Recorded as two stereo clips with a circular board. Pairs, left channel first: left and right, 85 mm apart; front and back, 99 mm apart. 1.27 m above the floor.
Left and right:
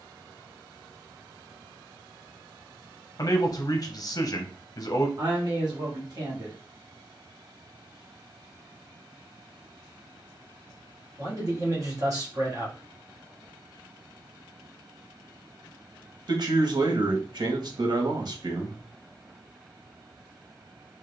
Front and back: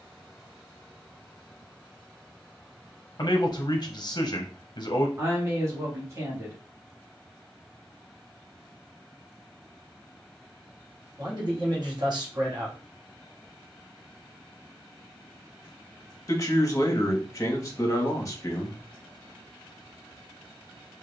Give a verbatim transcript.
Unable to reach a decision, his oath... I may as well be candid. Why did the image thus spread out? Six years later, it chanced that I lost you.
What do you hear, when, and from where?
3.2 s a man speaking: 45° left, 0.6 m
5.2 s a woman speaking: 120° right, 0.9 m
11.2 s a man speaking: 135° right, 1.1 m
16.3 s a man speaking: 55° right, 0.7 m